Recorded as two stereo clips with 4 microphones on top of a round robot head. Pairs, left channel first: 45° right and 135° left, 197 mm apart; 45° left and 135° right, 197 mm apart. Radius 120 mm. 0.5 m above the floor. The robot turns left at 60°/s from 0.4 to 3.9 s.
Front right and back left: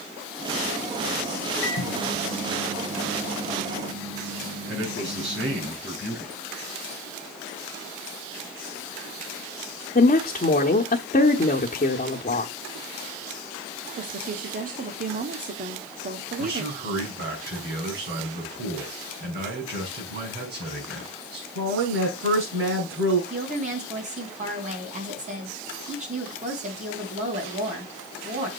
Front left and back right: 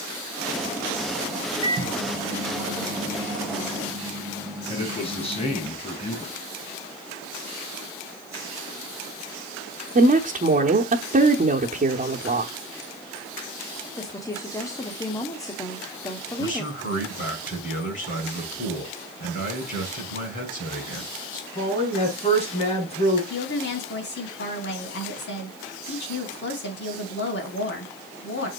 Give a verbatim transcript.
And it was the same for Judith. The next morning, a third note appeared on the block. Just what you suggested a few moments ago. Don't believe it. Mercer hurried back to the other side of the pool, and I adjusted my headset again. Following that first mad thrill, the older man's voice seemed far away as it said, "Each new explosive deals a blow at war. War.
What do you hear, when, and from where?
1.6 s a microwave: 70° right, 3.5 m; by 5.7 s 155° left, 3.5 m
4.7 s a man speaking: 110° left, 5 m
9.9 s a woman speaking: 90° right, 1.0 m
13.9 s a woman speaking: 115° left, 1.3 m
16.4 s a man speaking: 100° left, 5 m
21.6 s a woman speaking: 110° left, 5 m
23.3 s a woman speaking: 80° left, 3.5 m